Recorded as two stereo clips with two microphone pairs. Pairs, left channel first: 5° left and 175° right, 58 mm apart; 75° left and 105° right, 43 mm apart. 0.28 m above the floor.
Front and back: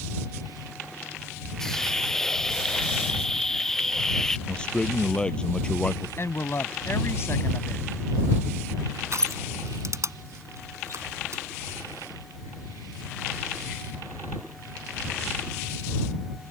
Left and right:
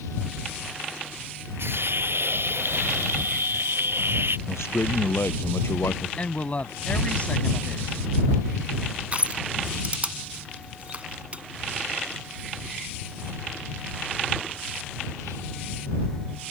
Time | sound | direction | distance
1.6 | a hiss | 75° right | ?
4.5 | a man speaking | 80° left | ?
6.2 | a woman speaking | 25° left | ?
9.1 | crushing | 160° right | ?